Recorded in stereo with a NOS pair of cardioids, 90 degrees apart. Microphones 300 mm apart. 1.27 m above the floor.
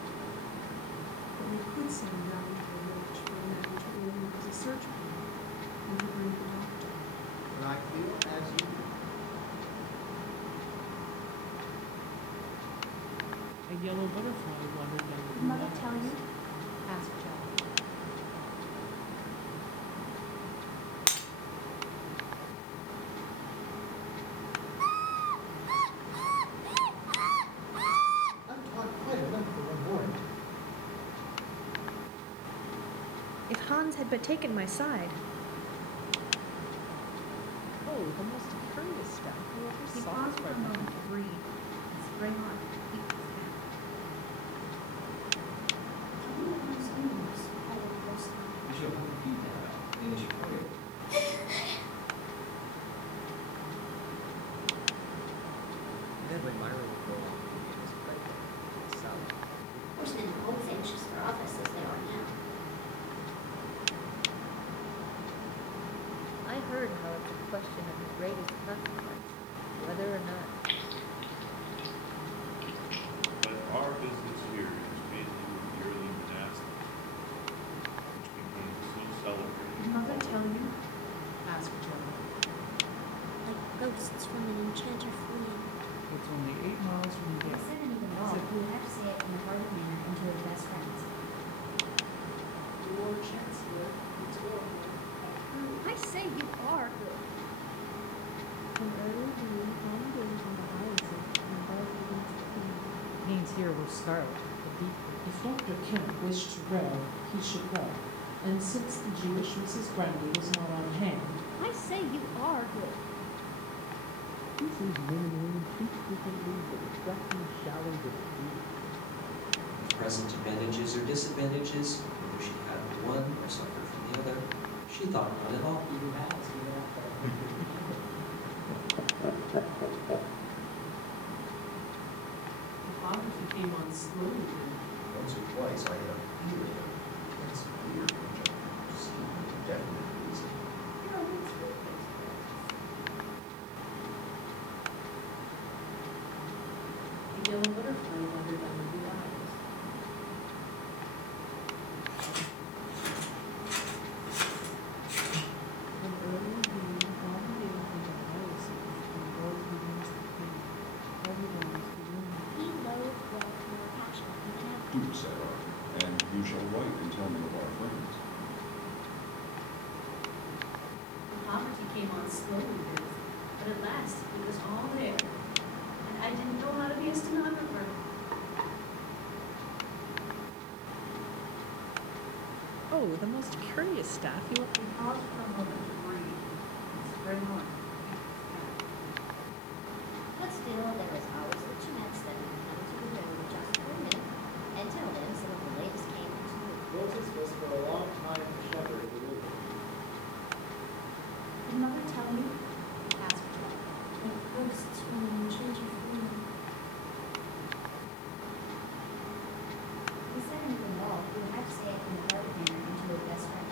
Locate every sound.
1.4 s a woman speaking: 40° left, 1.8 m
7.5 s a man speaking: 50° left, 2 m
13.7 s a woman speaking: 25° right, 0.9 m
15.3 s a woman speaking: 5° left, 1.3 m
21.1 s breaking glass: 5° left, 2 m
24.8 s a scream: 60° right, 0.8 m
28.5 s a man speaking: 15° right, 4 m
33.5 s a woman speaking: 35° right, 0.6 m
37.9 s a woman speaking: 15° left, 0.9 m
39.9 s a woman speaking: 45° right, 2 m
46.2 s a woman speaking: 45° left, 5 m
48.7 s a man speaking: 55° left, 2.5 m
51.1 s a gasp: 45° left, 5.5 m
56.2 s a man speaking: 45° right, 1.2 m
60.0 s a woman speaking: 40° left, 6.5 m
66.5 s a woman speaking: 5° left, 1.0 m
70.7 s keys jangling: 5° left, 1.2 m
73.4 s a man speaking: 25° right, 2 m
79.8 s a woman speaking: 45° left, 1.7 m
83.5 s a woman speaking: 40° right, 0.7 m
86.1 s a woman speaking: 55° left, 0.8 m
87.5 s a woman speaking: 70° right, 1.3 m
92.8 s a woman speaking: 30° left, 4.5 m
95.8 s a woman speaking: 30° right, 1.0 m
98.8 s a woman speaking: 40° left, 0.7 m
103.1 s a man speaking: 55° left, 0.7 m
105.2 s a woman speaking: 15° right, 1.5 m
111.6 s a woman speaking: 20° left, 0.6 m
114.6 s a man speaking: 10° left, 0.8 m
119.8 s a man speaking: 30° left, 4.5 m
125.9 s a man speaking: 20° right, 2.5 m
127.2 s laughter: 20° left, 1.3 m
132.8 s a woman speaking: 45° left, 5.5 m
135.1 s a man speaking: 10° left, 6 m
141.0 s a woman speaking: 40° left, 6 m
147.3 s a woman speaking: 5° left, 3 m
152.1 s scissors: 35° left, 4.5 m
156.0 s a woman speaking: 25° left, 1.3 m
162.6 s a woman speaking: 20° left, 1.4 m
164.9 s a man speaking: 25° left, 1.9 m
171.3 s a woman speaking: 60° left, 3.5 m
178.3 s frying: 55° right, 1.9 m
182.9 s a woman speaking: 50° right, 0.5 m
184.8 s a woman speaking: 5° left, 5 m
190.4 s a woman speaking: 20° left, 2.5 m
196.9 s a man speaking: 10° right, 3.5 m
201.7 s a woman speaking: 65° right, 2 m
204.2 s a woman speaking: 50° left, 5.5 m
210.3 s a woman speaking: 25° left, 4 m